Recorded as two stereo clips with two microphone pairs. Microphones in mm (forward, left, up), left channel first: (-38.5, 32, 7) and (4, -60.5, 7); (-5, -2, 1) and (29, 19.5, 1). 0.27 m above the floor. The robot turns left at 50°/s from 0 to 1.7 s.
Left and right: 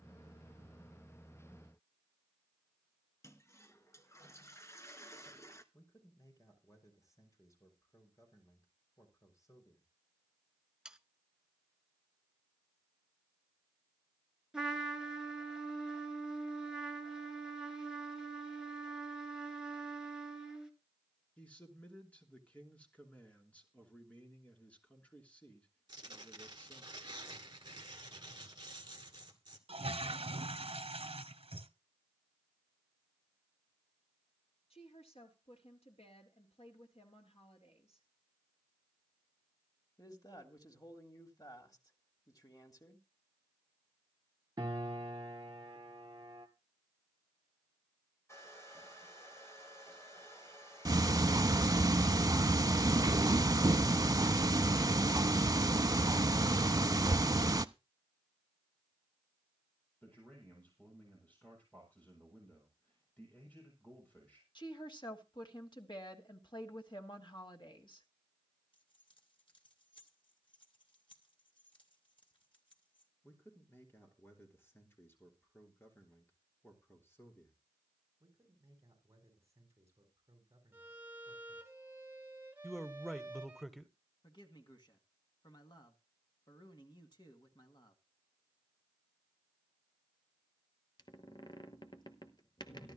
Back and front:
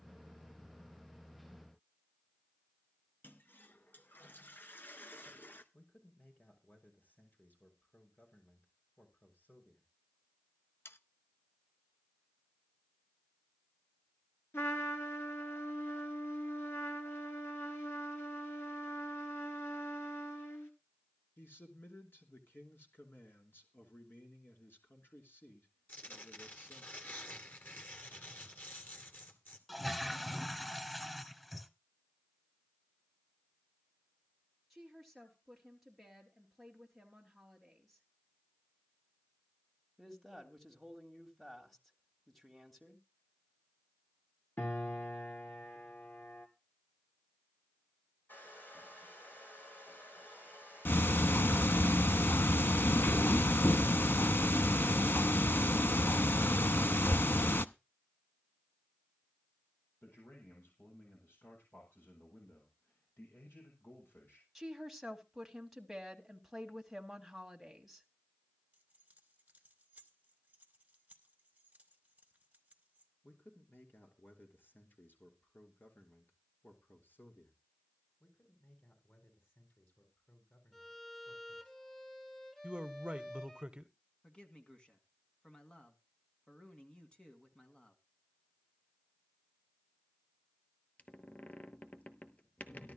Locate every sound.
3.2 s a toilet flushing: 175° left, 1.2 m
5.7 s a man speaking: 170° left, 6 m
10.8 s sawing: 150° right, 0.8 m
14.5 s a trumpet: 150° right, 2 m
21.4 s a man speaking: 170° right, 3.5 m
25.9 s tearing paper: 110° right, 1.9 m
29.7 s a toilet flushing: 60° right, 0.9 m
34.7 s a woman speaking: 120° left, 4 m
40.0 s a man speaking: 125° left, 1.9 m
44.6 s a piano: 115° right, 2.5 m
48.3 s a hair dryer: straight behind, 9.5 m
50.9 s ticking: 120° right, 0.6 m
60.0 s a man speaking: 170° right, 8 m
64.5 s a woman speaking: 115° left, 1.7 m
68.7 s keys jangling: 85° left, 2.5 m
73.2 s a man speaking: straight behind, 4 m
78.2 s a man speaking: 125° right, 8.5 m
80.7 s a violin: 95° right, 1.5 m
82.6 s a man speaking: 30° left, 1.0 m
84.2 s a man speaking: 150° left, 2.5 m
91.0 s a squeak: 160° left, 1.1 m